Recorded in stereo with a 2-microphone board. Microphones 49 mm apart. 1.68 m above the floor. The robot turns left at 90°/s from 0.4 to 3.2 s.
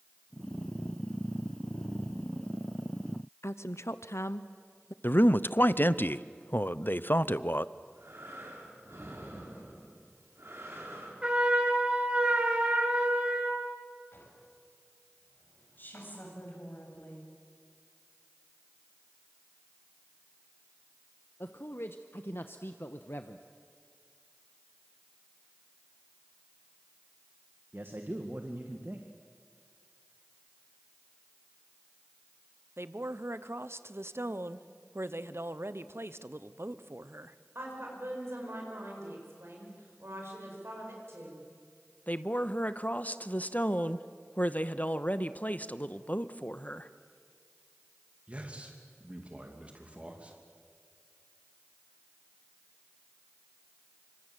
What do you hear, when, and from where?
3.4 s a woman speaking: 75° left (ahead or behind), 0.8 m
5.0 s a man speaking: 45° left (ahead or behind), 0.7 m
7.8 s breathing: 70° right (ahead or behind), 5.5 m
11.2 s a trumpet: 30° right (ahead or behind), 6 m
14.1 s a drawer: 60° left (ahead or behind), 5.5 m
15.8 s a woman speaking: 45° left (ahead or behind), 8 m
21.4 s a man speaking: 55° left (ahead or behind), 1.0 m
27.7 s a man speaking: 50° right (ahead or behind), 1.8 m
32.8 s a woman speaking: 65° right (ahead or behind), 1.0 m
37.5 s a woman speaking: 65° right (ahead or behind), 8 m
42.1 s a woman speaking: 35° left (ahead or behind), 1.0 m
48.3 s a man speaking: 25° right (ahead or behind), 3 m